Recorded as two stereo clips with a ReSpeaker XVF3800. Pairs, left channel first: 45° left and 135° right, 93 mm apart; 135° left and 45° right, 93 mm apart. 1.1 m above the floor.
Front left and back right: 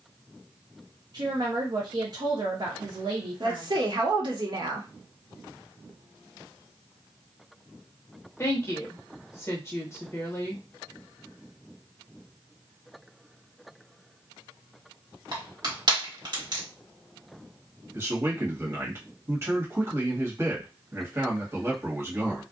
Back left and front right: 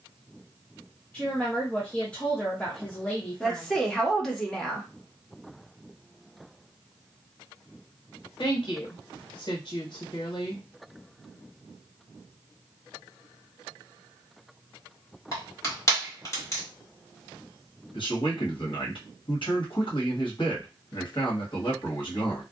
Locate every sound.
1.1 s a woman speaking: 155° right, 0.7 m
3.4 s a woman speaking: 140° right, 1.0 m
8.4 s a woman speaking: 105° left, 1.0 m
15.3 s crushing: 170° right, 1.4 m
17.9 s a man speaking: 165° left, 1.3 m